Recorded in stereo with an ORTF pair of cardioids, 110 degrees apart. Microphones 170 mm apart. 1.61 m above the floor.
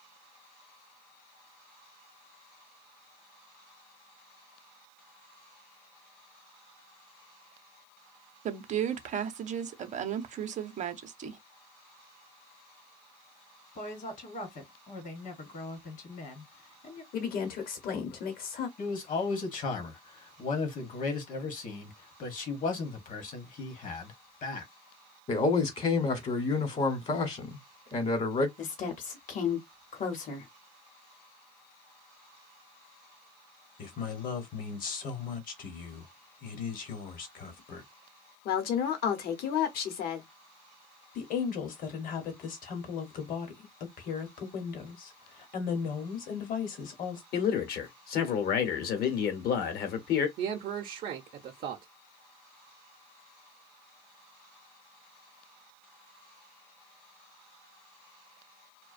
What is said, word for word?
Subdued passages of unobtrusive majesty. Boys ought to rough it, or they never grow up into men. And we began to explain, to make some. She was always a charmer, one of the greatest ever seen, but she wasn't the person he had back. They always came after a uniform fashion, and at a reg- The steps came closer. If my love means so much to you, it is yours, Cuthbert. Well, General, I'll take you up, she said. The angels that inhabit this temple of the body appear at the windows, and the gnomes and vices also. In literature, several writers of Indian blood have appeared. The Emperor shrank at the thought.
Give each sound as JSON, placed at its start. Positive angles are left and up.
{"t": 8.4, "sound": "a woman speaking", "azimuth_deg": -45, "distance_m": 0.6}
{"t": 13.8, "sound": "a woman speaking", "azimuth_deg": 50, "distance_m": 1.1}
{"t": 17.1, "sound": "a woman speaking", "azimuth_deg": 60, "distance_m": 0.9}
{"t": 18.8, "sound": "a man speaking", "azimuth_deg": 55, "distance_m": 1.1}
{"t": 25.3, "sound": "a man speaking", "azimuth_deg": 45, "distance_m": 1.0}
{"t": 28.6, "sound": "a woman speaking", "azimuth_deg": 50, "distance_m": 0.8}
{"t": 33.8, "sound": "a man speaking", "azimuth_deg": 60, "distance_m": 1.0}
{"t": 38.5, "sound": "a woman speaking", "azimuth_deg": 70, "distance_m": 0.8}
{"t": 41.1, "sound": "a woman speaking", "azimuth_deg": 55, "distance_m": 1.0}
{"t": 47.3, "sound": "a man speaking", "azimuth_deg": 65, "distance_m": 0.9}
{"t": 50.4, "sound": "a man speaking", "azimuth_deg": -60, "distance_m": 0.5}